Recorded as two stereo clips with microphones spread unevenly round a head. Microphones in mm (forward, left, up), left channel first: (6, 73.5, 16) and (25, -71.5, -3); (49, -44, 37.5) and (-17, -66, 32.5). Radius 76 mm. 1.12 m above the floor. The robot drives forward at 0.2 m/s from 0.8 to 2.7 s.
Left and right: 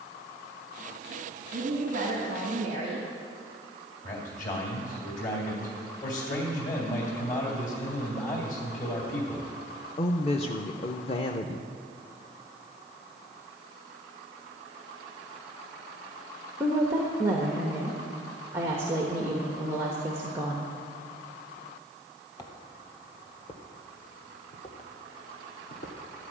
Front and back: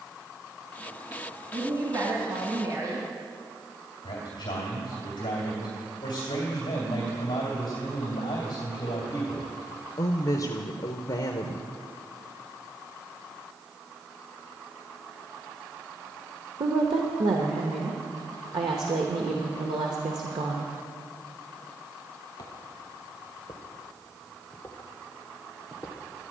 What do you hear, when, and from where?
1.5 s a woman speaking: 125° right, 1.6 m; by 3.1 s 130° right, 1.8 m
4.0 s a man speaking: 60° left, 2 m
10.0 s a woman speaking: 50° left, 0.5 m
16.6 s a woman speaking: 160° right, 1.0 m
22.4 s footsteps: 45° left, 1.7 m; by 26.3 s 120° left, 2.5 m